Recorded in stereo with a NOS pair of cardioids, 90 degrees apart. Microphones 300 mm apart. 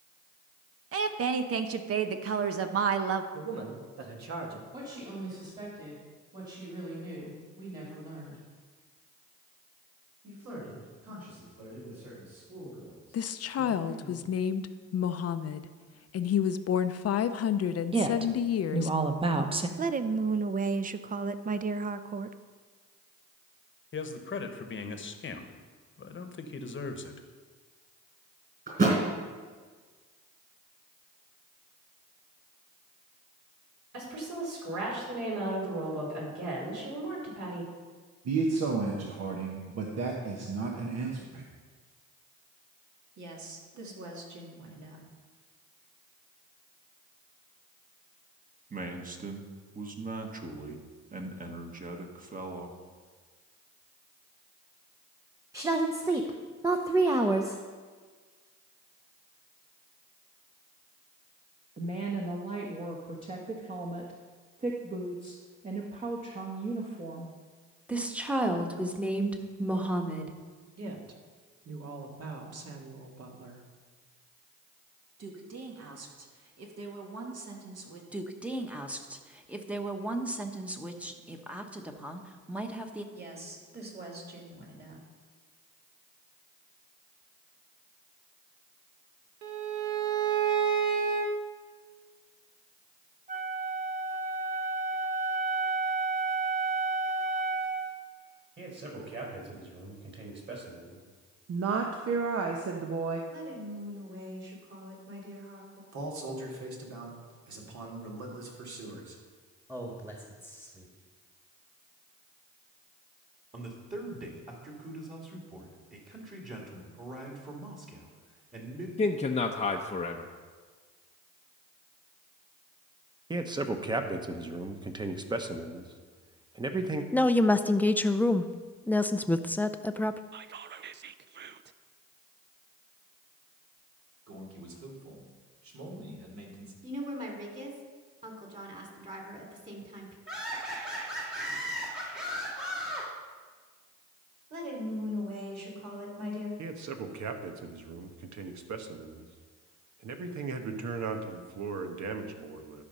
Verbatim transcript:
If anything should fade the colors of my love. The woman that had charge of it. What she only suspected, what she really knew, we never learned. You flirted, consciously flirted with certain schoolgirls. This child was named Mohammed, and he was born five hundred seventy Yet, years. Knew all about. Let him moon away, as you call it, my dear Harcourt. He has the credit for being a scamp, but I don't think he deserves it. As Priscilla scratched the name out of the roll-up again, she remarked to Patty, "Be it so, Aunt Harding, but that is not an answer, ma'am." Yes, this was genuine enough. Manston was naturally an energetic fellow. She doesn't sleep, not three hours. The man in the light wore a protective helmet, thick boots, and a pouch-hung uniform. This child was named Mohammed. Yet knew all about Samuel Butler. Duke Ding asked if there were one sentence which Duke Ding asked if there were one sentence which, if acted upon, might have the. Yes, this was genuine enough. He had several cabinets in his room containing specimens. Not fair eye, said the boy. Let him moon away, you should call it, my dear Harcourt. Fall soldier faced about is upon relentless pursuers. Oh, blessed sleep. On the third day after Kutuzov's report, a country gentleman arrived from Moscow, and Newton cannot hide forever. He had several cabinets in his room containing specimens, and everything. No, you must engage her room, Nelson Smith said abruptly. I already speak rude. Gorky was hopeful. Schmolny had maintained. You know where my rig is? Uncle John asked the driver at the same time. Let it moon away, you should call it, my dear. He had several cabinets in his room containing specimens, and everything had been turned onto the floor and damaged more.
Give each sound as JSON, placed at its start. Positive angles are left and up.
{"t": 0.9, "sound": "a woman speaking", "azimuth_deg": -50, "distance_m": 0.8}
{"t": 3.3, "sound": "a man speaking", "azimuth_deg": -60, "distance_m": 2.0}
{"t": 4.7, "sound": "a woman speaking", "azimuth_deg": -30, "distance_m": 3.0}
{"t": 10.2, "sound": "a man speaking", "azimuth_deg": -55, "distance_m": 5.0}
{"t": 13.1, "sound": "a woman speaking", "azimuth_deg": 55, "distance_m": 0.6}
{"t": 17.9, "sound": "a woman speaking", "azimuth_deg": -20, "distance_m": 1.1}
{"t": 19.8, "sound": "a woman speaking", "azimuth_deg": -25, "distance_m": 0.6}
{"t": 23.9, "sound": "a man speaking", "azimuth_deg": 40, "distance_m": 1.1}
{"t": 28.7, "sound": "a thud", "azimuth_deg": -30, "distance_m": 4.0}
{"t": 33.9, "sound": "a woman speaking", "azimuth_deg": -65, "distance_m": 4.5}
{"t": 38.2, "sound": "a man speaking", "azimuth_deg": -55, "distance_m": 1.3}
{"t": 43.2, "sound": "a woman speaking", "azimuth_deg": -65, "distance_m": 2.5}
{"t": 48.7, "sound": "a man speaking", "azimuth_deg": -30, "distance_m": 1.5}
{"t": 55.5, "sound": "a woman speaking", "azimuth_deg": -10, "distance_m": 0.7}
{"t": 61.8, "sound": "a woman speaking", "azimuth_deg": -25, "distance_m": 1.3}
{"t": 67.9, "sound": "a woman speaking", "azimuth_deg": -5, "distance_m": 1.3}
{"t": 70.8, "sound": "a woman speaking", "azimuth_deg": -55, "distance_m": 2.0}
{"t": 75.2, "sound": "a woman speaking", "azimuth_deg": -55, "distance_m": 2.0}
{"t": 78.1, "sound": "a woman speaking", "azimuth_deg": -5, "distance_m": 1.1}
{"t": 83.1, "sound": "a woman speaking", "azimuth_deg": -30, "distance_m": 3.0}
{"t": 89.4, "sound": "a violin", "azimuth_deg": -70, "distance_m": 1.1}
{"t": 93.3, "sound": "a flute", "azimuth_deg": -25, "distance_m": 1.1}
{"t": 98.6, "sound": "a man speaking", "azimuth_deg": -40, "distance_m": 4.5}
{"t": 101.5, "sound": "a woman speaking", "azimuth_deg": -50, "distance_m": 0.9}
{"t": 103.3, "sound": "a woman speaking", "azimuth_deg": -45, "distance_m": 4.0}
{"t": 105.9, "sound": "a man speaking", "azimuth_deg": -70, "distance_m": 3.0}
{"t": 109.7, "sound": "a man speaking", "azimuth_deg": -10, "distance_m": 1.7}
{"t": 113.5, "sound": "a man speaking", "azimuth_deg": -25, "distance_m": 2.0}
{"t": 119.0, "sound": "a man speaking", "azimuth_deg": 20, "distance_m": 0.7}
{"t": 123.3, "sound": "a man speaking", "azimuth_deg": -15, "distance_m": 1.0}
{"t": 127.1, "sound": "a woman speaking", "azimuth_deg": 5, "distance_m": 0.5}
{"t": 130.3, "sound": "whispering", "azimuth_deg": -35, "distance_m": 0.6}
{"t": 134.3, "sound": "a man speaking", "azimuth_deg": -65, "distance_m": 3.0}
{"t": 136.8, "sound": "a woman speaking", "azimuth_deg": -25, "distance_m": 3.0}
{"t": 140.3, "sound": "laughter", "azimuth_deg": -40, "distance_m": 2.5}
{"t": 144.5, "sound": "a woman speaking", "azimuth_deg": -70, "distance_m": 4.5}
{"t": 146.6, "sound": "a man speaking", "azimuth_deg": -65, "distance_m": 1.2}